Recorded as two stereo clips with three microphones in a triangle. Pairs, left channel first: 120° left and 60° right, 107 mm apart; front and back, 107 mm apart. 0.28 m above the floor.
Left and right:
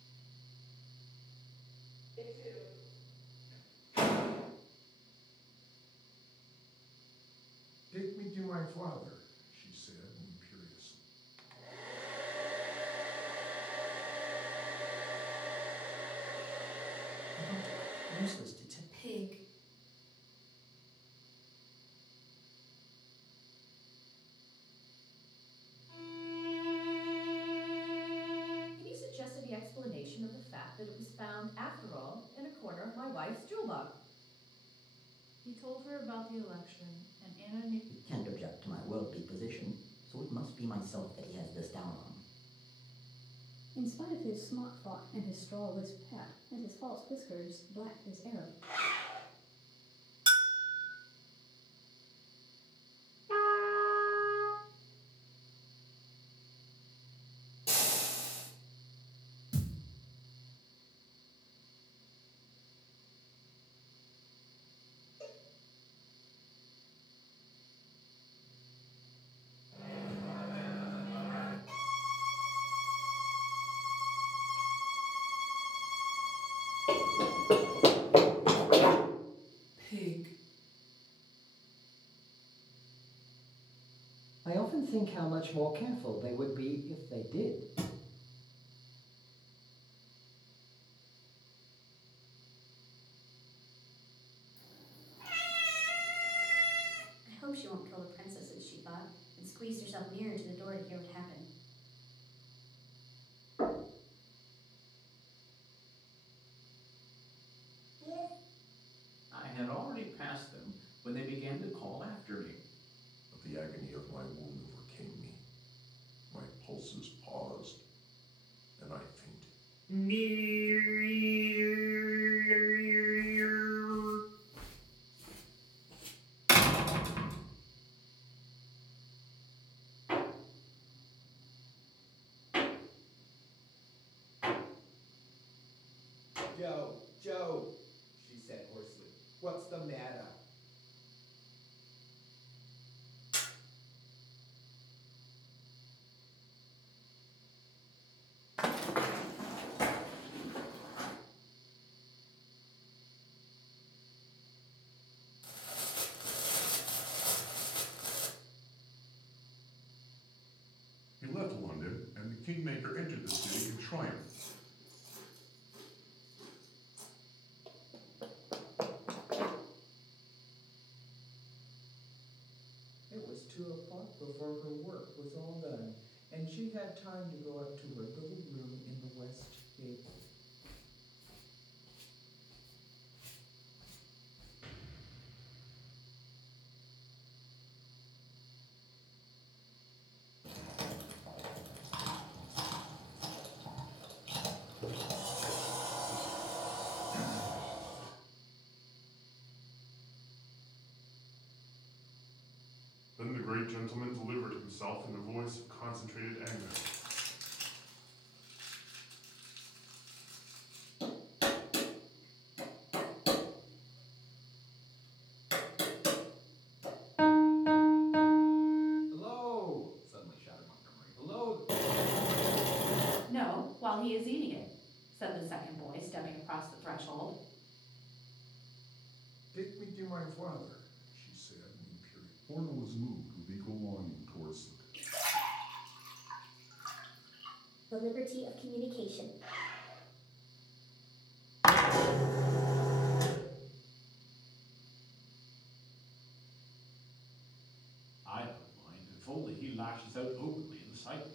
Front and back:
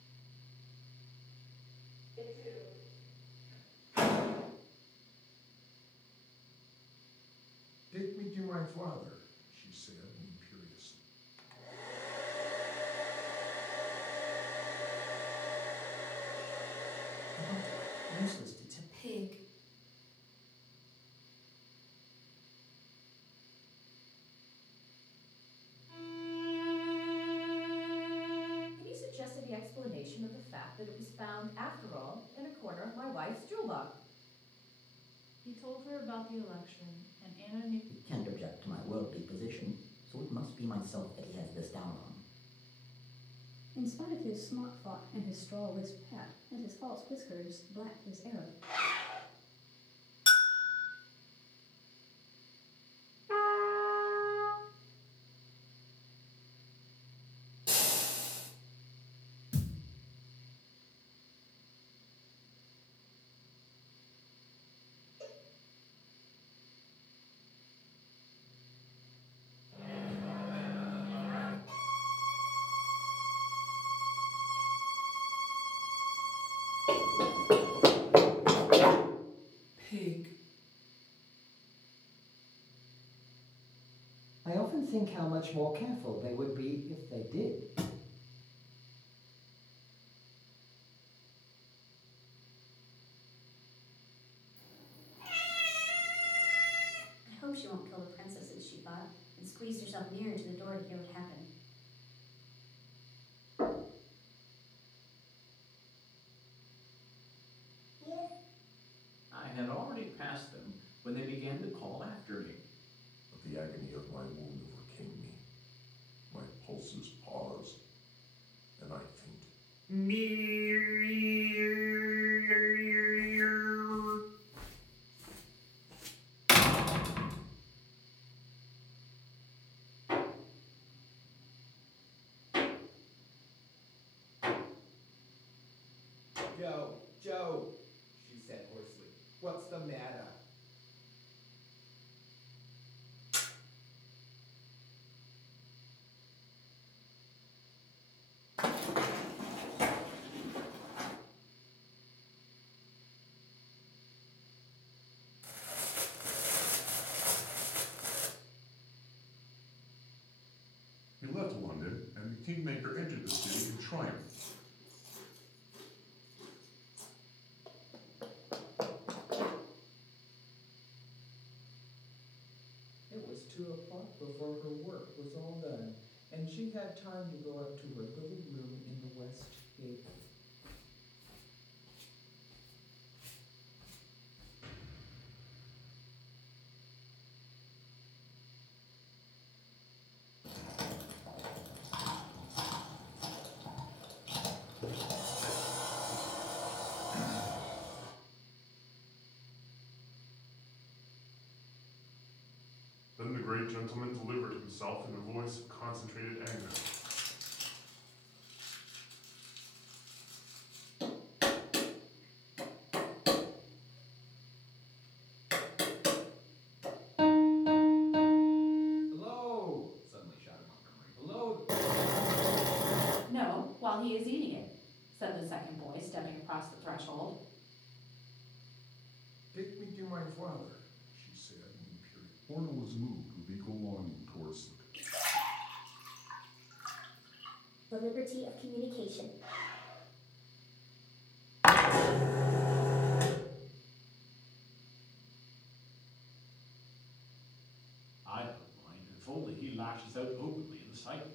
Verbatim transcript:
Take me to my father, she said imperiously. Useless. It's a pig. Can you suggest the explanation of the fact that it was found, after all, in a corner of my wife's jewel box? He told her about the election, and Anna knew... He can't object to my worldly position, so it must be myself that he has this down on. In spite of his smock frock and his straw wisp hat, and his false whiskers, black as Arab. I often think how much more careful they would be if they did. I hope she won't kill the princesses, she thought, and squeezed herself nearer to the door to hear what happened. I had already passed them when they began to call after me. The agony of my wound overcame me. My pulses paused, and I fainted. Joe, Joe, she said hoarsely. What's the matter? He left London, and the Kingmaker entered the city in triumph. It was two o'clock before her work was all done, and she had time to go up to her little room in the west gable. Then the great gentleman delivered himself in a voice of concentrated anger. Hello! Suddenly shouted Montgomery. Hello! No, while he is eating it, said the second boy, stepping across the threshold. Take me to my father, she said. Orna was moved with equal longing towards the... The liberty of communication. I don't mind, if only he lashes out openly in the sight.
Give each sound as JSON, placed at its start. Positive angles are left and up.
{"t": 2.2, "sound": "a door slam", "azimuth_deg": 115, "distance_m": 2.0}
{"t": 7.9, "sound": "a man speaking", "azimuth_deg": 100, "distance_m": 1.0}
{"t": 11.4, "sound": "a hair dryer", "azimuth_deg": -10, "distance_m": 0.6}
{"t": 17.3, "sound": "a man speaking", "azimuth_deg": 20, "distance_m": 0.9}
{"t": 18.9, "sound": "a woman speaking", "azimuth_deg": -125, "distance_m": 1.9}
{"t": 25.9, "sound": "a violin", "azimuth_deg": 150, "distance_m": 1.8}
{"t": 28.8, "sound": "a woman speaking", "azimuth_deg": 150, "distance_m": 1.5}
{"t": 35.5, "sound": "a woman speaking", "azimuth_deg": -50, "distance_m": 1.0}
{"t": 37.9, "sound": "a man speaking", "azimuth_deg": 55, "distance_m": 1.0}
{"t": 43.8, "sound": "a woman speaking", "azimuth_deg": 135, "distance_m": 1.8}
{"t": 48.6, "sound": "a zipper", "azimuth_deg": 70, "distance_m": 1.0}
{"t": 50.3, "sound": "a bell", "azimuth_deg": -30, "distance_m": 0.5}
{"t": 53.3, "sound": "a trumpet", "azimuth_deg": 110, "distance_m": 1.4}
{"t": 57.7, "sound": "frying", "azimuth_deg": 140, "distance_m": 1.9}
{"t": 59.5, "sound": "a thud", "azimuth_deg": -115, "distance_m": 1.8}
{"t": 65.2, "sound": "a cowbell", "azimuth_deg": 170, "distance_m": 2.0}
{"t": 69.7, "sound": "a microwave", "azimuth_deg": 120, "distance_m": 0.7}
{"t": 71.7, "sound": "a violin", "azimuth_deg": 30, "distance_m": 1.3}
{"t": 76.9, "sound": "running footsteps", "azimuth_deg": 135, "distance_m": 2.0}
{"t": 79.8, "sound": "a woman speaking", "azimuth_deg": 75, "distance_m": 1.9}
{"t": 84.5, "sound": "a man speaking", "azimuth_deg": 130, "distance_m": 1.8}
{"t": 87.8, "sound": "a thud", "azimuth_deg": 100, "distance_m": 2.5}
{"t": 94.6, "sound": "a cat meowing", "azimuth_deg": 180, "distance_m": 2.0}
{"t": 97.2, "sound": "a woman speaking", "azimuth_deg": -25, "distance_m": 1.2}
{"t": 103.6, "sound": "knocking", "azimuth_deg": 155, "distance_m": 2.5}
{"t": 108.0, "sound": "a child speaking", "azimuth_deg": -15, "distance_m": 1.2}
{"t": 109.3, "sound": "a man speaking", "azimuth_deg": -125, "distance_m": 1.5}
{"t": 113.3, "sound": "a man speaking", "azimuth_deg": 45, "distance_m": 1.1}
{"t": 119.9, "sound": "singing", "azimuth_deg": 120, "distance_m": 2.5}
{"t": 123.2, "sound": "footsteps", "azimuth_deg": 140, "distance_m": 2.5}
{"t": 126.5, "sound": "a door slam", "azimuth_deg": -85, "distance_m": 1.0}
{"t": 130.1, "sound": "hammering", "azimuth_deg": -140, "distance_m": 1.5}
{"t": 136.6, "sound": "a man speaking", "azimuth_deg": 140, "distance_m": 1.0}
{"t": 143.3, "sound": "a camera shutter", "azimuth_deg": 165, "distance_m": 1.7}
{"t": 148.6, "sound": "running footsteps", "azimuth_deg": -140, "distance_m": 0.7}
{"t": 155.4, "sound": "tearing paper", "azimuth_deg": 115, "distance_m": 0.6}
{"t": 161.2, "sound": "a man speaking", "azimuth_deg": 170, "distance_m": 1.2}
{"t": 163.3, "sound": "chewing", "azimuth_deg": -10, "distance_m": 1.1}
{"t": 167.7, "sound": "running footsteps", "azimuth_deg": -60, "distance_m": 0.7}
{"t": 173.1, "sound": "a woman speaking", "azimuth_deg": -35, "distance_m": 0.9}
{"t": 179.4, "sound": "footsteps", "azimuth_deg": 125, "distance_m": 0.8}
{"t": 184.6, "sound": "an explosion", "azimuth_deg": -130, "distance_m": 0.9}
{"t": 190.4, "sound": "chewing", "azimuth_deg": -35, "distance_m": 0.9}
{"t": 194.6, "sound": "a sliding door", "azimuth_deg": -55, "distance_m": 1.8}
{"t": 197.1, "sound": "throat clearing", "azimuth_deg": 90, "distance_m": 2.0}
{"t": 203.2, "sound": "a man speaking", "azimuth_deg": -115, "distance_m": 1.6}
{"t": 206.5, "sound": "crumpling", "azimuth_deg": 0, "distance_m": 1.6}
{"t": 211.0, "sound": "hammering", "azimuth_deg": 100, "distance_m": 2.5}
{"t": 217.2, "sound": "a piano", "azimuth_deg": -170, "distance_m": 0.6}
{"t": 219.1, "sound": "a man speaking", "azimuth_deg": 140, "distance_m": 1.2}
{"t": 221.7, "sound": "boiling", "azimuth_deg": 125, "distance_m": 0.6}
{"t": 223.3, "sound": "a woman speaking", "azimuth_deg": -170, "distance_m": 1.6}
{"t": 229.5, "sound": "a man speaking", "azimuth_deg": 135, "distance_m": 1.1}
{"t": 232.5, "sound": "a man speaking", "azimuth_deg": -75, "distance_m": 1.2}
{"t": 234.9, "sound": "a splash", "azimuth_deg": -105, "distance_m": 1.9}
{"t": 237.9, "sound": "a woman speaking", "azimuth_deg": -130, "distance_m": 1.0}
{"t": 239.4, "sound": "a zipper", "azimuth_deg": -135, "distance_m": 1.1}
{"t": 241.6, "sound": "a drill", "azimuth_deg": 70, "distance_m": 0.6}
{"t": 248.2, "sound": "a man speaking", "azimuth_deg": -175, "distance_m": 2.5}